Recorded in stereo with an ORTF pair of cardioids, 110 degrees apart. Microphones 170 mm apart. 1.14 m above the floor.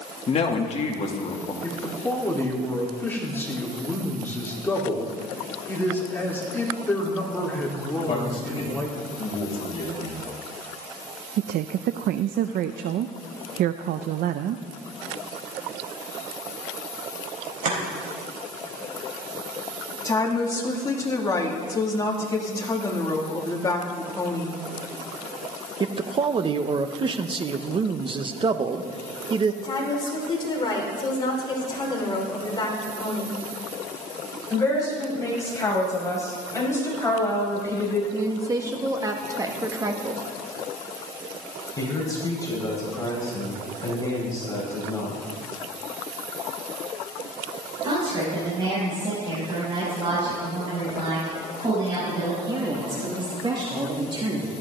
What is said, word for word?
Now indeed was the reply. If the quality or efficiency of rooms is doubled, it is as if their number had grown in like wolf. He taketh acquaintance of Rachel, here called Yoletta, Tad moved swiftly to the right so as not to get to tug on the rope over the back of the pony. If the quality or efficiency of looms is doubled, it is... Tad moved swiftly to the right so as not to get to tug on the rope over the back of the pony. Embarrassment makes cowards of us, and Mister Carlyle repeated it in insatiable appetite for trifle. He heard speech about surprise him, and again he said did not. Contrary to the man sitting here for a night's lodging, the woman replied, holding out the bill of hearings with discretion and truth.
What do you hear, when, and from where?
0.3 s a woman speaking: 40° left, 2.5 m
1.6 s a man speaking: 15° left, 3.5 m
8.0 s a man speaking: 35° left, 6 m
11.4 s a woman speaking: 60° right, 0.5 m
17.6 s chopping: 45° right, 3.5 m
20.1 s a woman speaking: 20° left, 2.5 m
25.8 s a man speaking: 30° right, 1.0 m
29.6 s a woman speaking: 25° left, 3.5 m
34.5 s a woman speaking: 20° left, 6 m
38.1 s a woman speaking: 20° right, 1.8 m
41.8 s a man speaking: 20° left, 5 m
47.8 s a woman speaking: 30° right, 7 m
52.4 s a woman speaking: 25° right, 2.5 m